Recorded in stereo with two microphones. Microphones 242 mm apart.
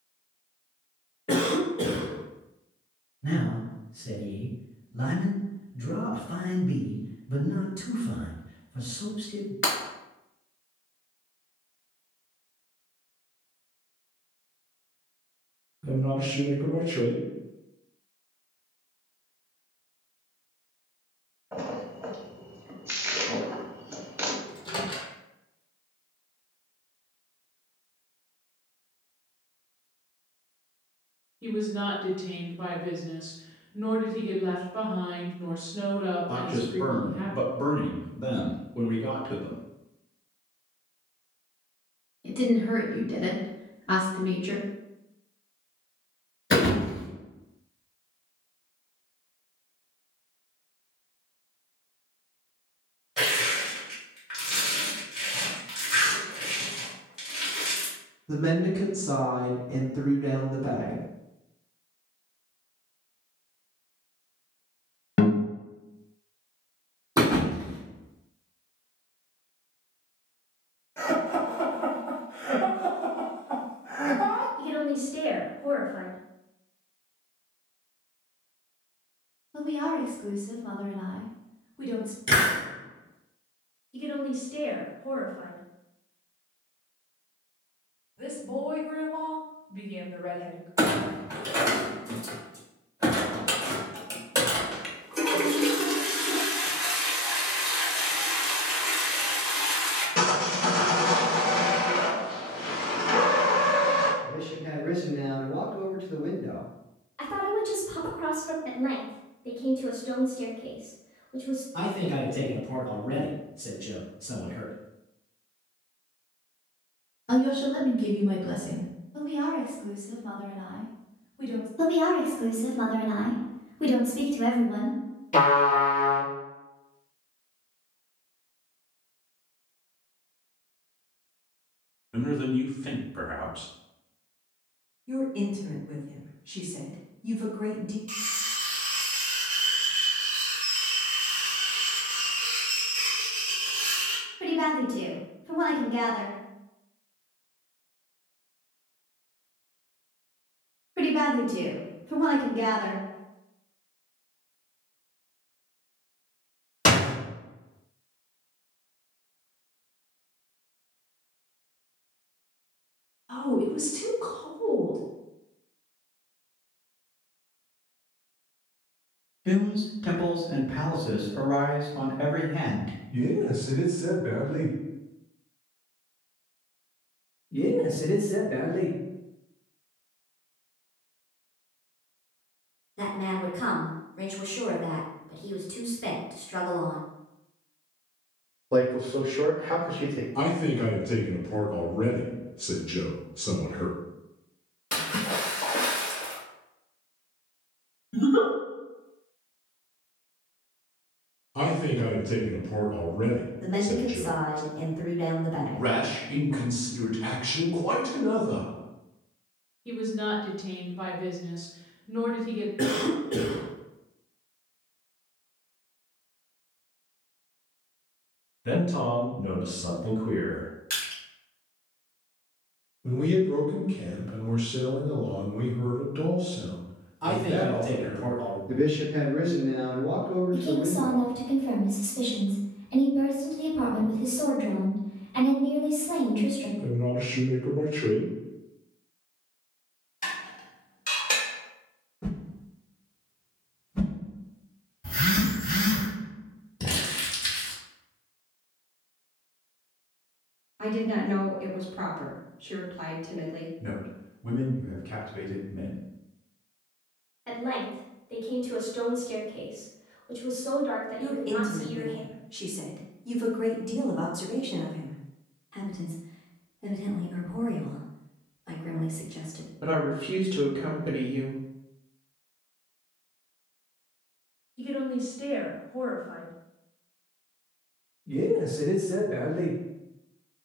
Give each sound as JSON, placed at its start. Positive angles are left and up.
{"t": 1.3, "sound": "a cough", "side_deg": 25, "distance_m": 1.1}
{"t": 3.2, "sound": "a man speaking", "side_deg": 40, "distance_m": 1.9}
{"t": 9.6, "sound": "breaking glass", "side_deg": 55, "distance_m": 0.9}
{"t": 15.8, "sound": "a man speaking", "side_deg": -15, "distance_m": 1.3}
{"t": 21.5, "sound": "a splash", "side_deg": -10, "distance_m": 0.6}
{"t": 24.5, "sound": "a microwave", "side_deg": 20, "distance_m": 0.6}
{"t": 31.4, "sound": "a woman speaking", "side_deg": -10, "distance_m": 0.9}
{"t": 36.3, "sound": "a man speaking", "side_deg": 15, "distance_m": 1.2}
{"t": 42.2, "sound": "a woman speaking", "side_deg": 25, "distance_m": 0.9}
{"t": 46.5, "sound": "a thud", "side_deg": 50, "distance_m": 1.6}
{"t": 53.2, "sound": "crushing", "side_deg": 0, "distance_m": 1.7}
{"t": 58.3, "sound": "a woman speaking", "side_deg": -15, "distance_m": 1.2}
{"t": 65.2, "sound": "a guitar", "side_deg": 50, "distance_m": 1.2}
{"t": 67.2, "sound": "a thud", "side_deg": -15, "distance_m": 1.1}
{"t": 71.0, "sound": "laughter", "side_deg": 10, "distance_m": 1.1}
{"t": 74.6, "sound": "a woman speaking", "side_deg": 10, "distance_m": 1.3}
{"t": 79.5, "sound": "a woman speaking", "side_deg": 20, "distance_m": 0.9}
{"t": 82.3, "sound": "a hiss", "side_deg": -20, "distance_m": 1.0}
{"t": 83.9, "sound": "a woman speaking", "side_deg": 30, "distance_m": 1.4}
{"t": 88.2, "sound": "a woman speaking", "side_deg": 35, "distance_m": 1.8}
{"t": 90.8, "sound": "a clunk", "side_deg": -15, "distance_m": 0.9}
{"t": 94.7, "sound": "a toilet flushing", "side_deg": 0, "distance_m": 0.6}
{"t": 100.2, "sound": "sawing", "side_deg": 40, "distance_m": 0.9}
{"t": 104.2, "sound": "a man speaking", "side_deg": 40, "distance_m": 1.7}
{"t": 107.2, "sound": "a woman speaking", "side_deg": 5, "distance_m": 1.5}
{"t": 108.7, "sound": "a woman speaking", "side_deg": 35, "distance_m": 1.1}
{"t": 111.7, "sound": "a man speaking", "side_deg": 40, "distance_m": 1.8}
{"t": 117.3, "sound": "a woman speaking", "side_deg": 40, "distance_m": 1.0}
{"t": 119.1, "sound": "a woman speaking", "side_deg": 20, "distance_m": 1.4}
{"t": 121.8, "sound": "a woman speaking", "side_deg": 25, "distance_m": 0.9}
{"t": 125.3, "sound": "a trumpet", "side_deg": 30, "distance_m": 0.7}
{"t": 132.1, "sound": "a man speaking", "side_deg": 0, "distance_m": 1.1}
{"t": 135.1, "sound": "a woman speaking", "side_deg": -10, "distance_m": 1.7}
{"t": 138.1, "sound": "cutlery clinking", "side_deg": -30, "distance_m": 0.5}
{"t": 144.4, "sound": "a woman speaking", "side_deg": 15, "distance_m": 1.0}
{"t": 151.0, "sound": "a woman speaking", "side_deg": -15, "distance_m": 0.9}
{"t": 156.8, "sound": "a door slam", "side_deg": 35, "distance_m": 1.0}
{"t": 163.3, "sound": "a woman speaking", "side_deg": 30, "distance_m": 0.8}
{"t": 169.4, "sound": "a man speaking", "side_deg": 20, "distance_m": 1.0}
{"t": 173.1, "sound": "a man speaking", "side_deg": -5, "distance_m": 1.7}
{"t": 177.5, "sound": "a man speaking", "side_deg": 35, "distance_m": 1.2}
{"t": 183.0, "sound": "a woman speaking", "side_deg": 50, "distance_m": 1.1}
{"t": 188.7, "sound": "a man speaking", "side_deg": -20, "distance_m": 0.8}
{"t": 190.3, "sound": "a man speaking", "side_deg": 20, "distance_m": 1.3}
{"t": 194.9, "sound": "a splash", "side_deg": 35, "distance_m": 0.9}
{"t": 198.1, "sound": "a giggle", "side_deg": 80, "distance_m": 0.9}
{"t": 201.6, "sound": "a man speaking", "side_deg": 30, "distance_m": 1.3}
{"t": 203.6, "sound": "a woman speaking", "side_deg": 15, "distance_m": 1.6}
{"t": 205.8, "sound": "a man speaking", "side_deg": 10, "distance_m": 1.4}
{"t": 209.8, "sound": "a woman speaking", "side_deg": 0, "distance_m": 1.2}
{"t": 212.8, "sound": "a cough", "side_deg": 35, "distance_m": 1.5}
{"t": 218.7, "sound": "a man speaking", "side_deg": 45, "distance_m": 1.4}
{"t": 220.9, "sound": "crushing", "side_deg": 35, "distance_m": 1.0}
{"t": 223.0, "sound": "a man speaking", "side_deg": 30, "distance_m": 1.3}
{"t": 227.2, "sound": "a man speaking", "side_deg": 0, "distance_m": 1.5}
{"t": 228.7, "sound": "a man speaking", "side_deg": -25, "distance_m": 0.9}
{"t": 230.5, "sound": "a woman speaking", "side_deg": 30, "distance_m": 1.8}
{"t": 236.8, "sound": "a man speaking", "side_deg": 5, "distance_m": 0.9}
{"t": 240.2, "sound": "dishes clattering", "side_deg": 35, "distance_m": 0.6}
{"t": 242.2, "sound": "a whoosh", "side_deg": 5, "distance_m": 1.1}
{"t": 245.0, "sound": "a phone buzzing", "side_deg": 35, "distance_m": 1.8}
{"t": 246.8, "sound": "crumpling", "side_deg": 20, "distance_m": 1.1}
{"t": 250.8, "sound": "a woman speaking", "side_deg": -30, "distance_m": 0.9}
{"t": 253.8, "sound": "a man speaking", "side_deg": 35, "distance_m": 1.4}
{"t": 257.5, "sound": "a woman speaking", "side_deg": 0, "distance_m": 1.4}
{"t": 261.2, "sound": "a woman speaking", "side_deg": 0, "distance_m": 0.8}
{"t": 265.7, "sound": "a woman speaking", "side_deg": 15, "distance_m": 0.7}
{"t": 269.8, "sound": "a woman speaking", "side_deg": -20, "distance_m": 0.8}
{"t": 274.8, "sound": "a woman speaking", "side_deg": 45, "distance_m": 1.3}
{"t": 278.3, "sound": "a man speaking", "side_deg": 0, "distance_m": 1.2}